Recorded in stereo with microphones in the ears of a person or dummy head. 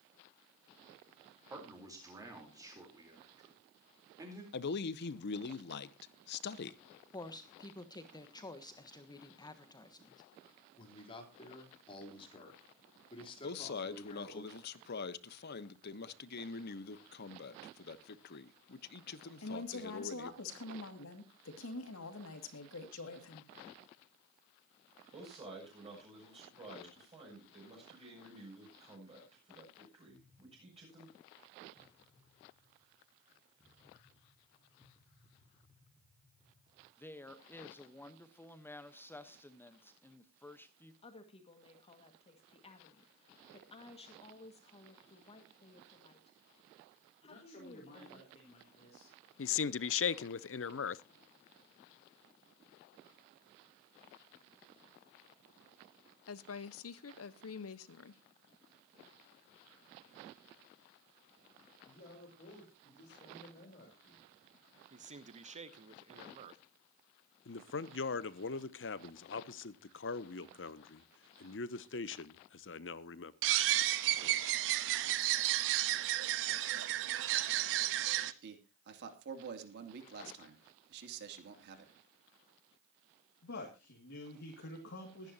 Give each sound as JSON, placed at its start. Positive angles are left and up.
{"t": 1.5, "sound": "a man speaking", "side_deg": -15, "distance_m": 4.0}
{"t": 4.5, "sound": "a man speaking", "side_deg": 60, "distance_m": 0.9}
{"t": 7.1, "sound": "a woman speaking", "side_deg": 25, "distance_m": 1.3}
{"t": 10.8, "sound": "a man speaking", "side_deg": 30, "distance_m": 3.5}
{"t": 13.4, "sound": "a man speaking", "side_deg": 55, "distance_m": 1.1}
{"t": 19.4, "sound": "a woman speaking", "side_deg": 75, "distance_m": 2.5}
{"t": 25.1, "sound": "a man speaking", "side_deg": -25, "distance_m": 7.5}
{"t": 30.1, "sound": "an explosion", "side_deg": 5, "distance_m": 2.5}
{"t": 37.0, "sound": "a woman speaking", "side_deg": 15, "distance_m": 1.1}
{"t": 41.0, "sound": "a woman speaking", "side_deg": 35, "distance_m": 2.0}
{"t": 47.2, "sound": "a man speaking", "side_deg": 35, "distance_m": 4.5}
{"t": 49.4, "sound": "a man speaking", "side_deg": 65, "distance_m": 0.5}
{"t": 56.3, "sound": "a woman speaking", "side_deg": 80, "distance_m": 1.2}
{"t": 61.9, "sound": "a man speaking", "side_deg": 40, "distance_m": 4.0}
{"t": 64.9, "sound": "a man speaking", "side_deg": -35, "distance_m": 1.0}
{"t": 67.5, "sound": "a man speaking", "side_deg": 60, "distance_m": 0.8}
{"t": 73.4, "sound": "a bird", "side_deg": -60, "distance_m": 0.9}
{"t": 78.4, "sound": "a man speaking", "side_deg": -65, "distance_m": 3.0}
{"t": 83.4, "sound": "a man speaking", "side_deg": 65, "distance_m": 2.5}